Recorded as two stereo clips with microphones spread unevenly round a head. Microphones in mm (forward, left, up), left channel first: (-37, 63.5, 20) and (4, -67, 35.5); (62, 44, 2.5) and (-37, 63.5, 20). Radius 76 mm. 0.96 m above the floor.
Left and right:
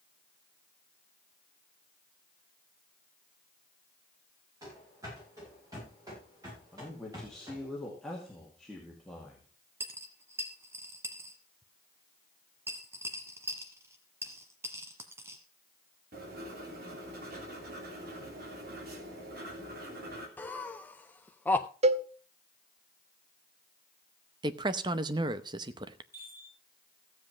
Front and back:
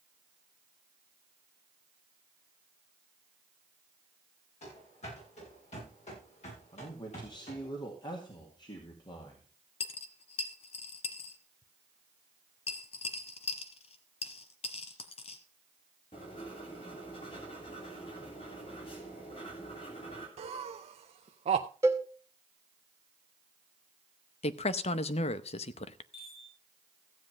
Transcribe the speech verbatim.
"I went to see little Ethel," she replied. Oh. They pressed on his nerves, as he put it.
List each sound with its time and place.
4.6 s running footsteps: 5° right, 9.5 m
6.7 s a man speaking: 20° left, 2.5 m
9.8 s a dropped coin: 10° right, 1.2 m
16.1 s writing: 55° right, 3 m
20.4 s laughter: 175° left, 0.6 m
21.8 s a cowbell: 115° right, 0.7 m
24.4 s a woman speaking: 10° right, 0.7 m
26.1 s a chime: straight ahead, 7 m